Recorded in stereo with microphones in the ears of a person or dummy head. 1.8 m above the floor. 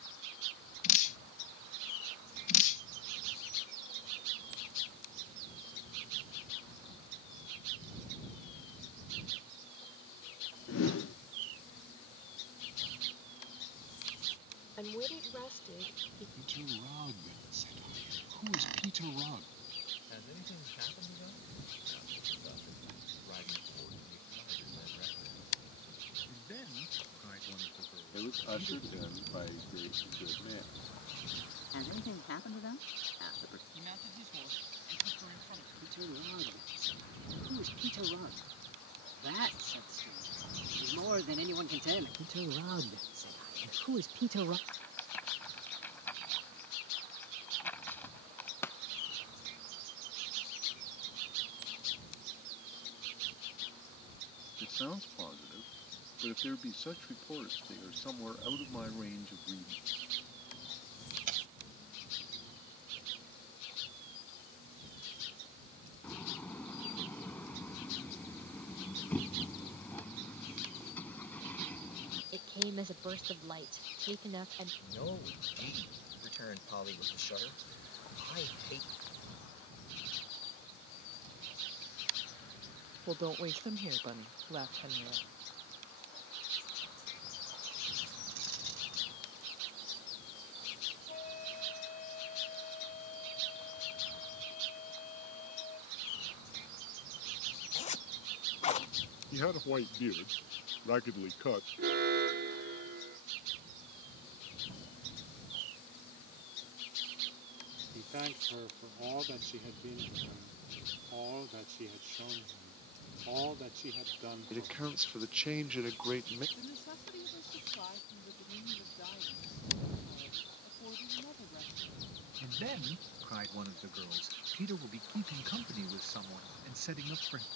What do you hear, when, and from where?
0.8 s dripping: 45° left (ahead or behind)
10.7 s a whoosh: 80° left
14.8 s a woman speaking: 5° left (ahead or behind)
16.4 s a man speaking: 40° right (ahead or behind)
18.5 s a squeak: 80° right
20.1 s a man speaking: 65° left (ahead or behind)
26.3 s a man speaking: 10° left (ahead or behind)
28.1 s a man speaking: 30° left (ahead or behind)
31.7 s a man speaking: 75° left (ahead or behind)
33.7 s a man speaking: 45° right (ahead or behind)
35.8 s a man speaking: 80° right
42.2 s a man speaking: 85° right
44.7 s a rattle: 10° left (ahead or behind)
48.6 s a pop: 10° left (ahead or behind)
54.6 s a man speaking: 5° left (ahead or behind)
61.3 s tearing paper: 50° right (ahead or behind)
66.0 s a door slam: 5° left (ahead or behind)
72.3 s a woman speaking: 25° right (ahead or behind)
74.8 s a man speaking: 65° left (ahead or behind)
83.1 s a woman speaking: 30° right (ahead or behind)
88.3 s a dropped coin: 80° right
91.1 s a flute: 45° left (ahead or behind)
97.8 s a zipper: 35° left (ahead or behind)
99.3 s a man speaking: 80° left
101.8 s an alarm: 60° right (ahead or behind)
107.9 s a man speaking: 50° right (ahead or behind)
114.5 s a man speaking: 10° right (ahead or behind)
116.6 s a woman speaking: 55° left (ahead or behind)
122.4 s a man speaking: 55° right (ahead or behind)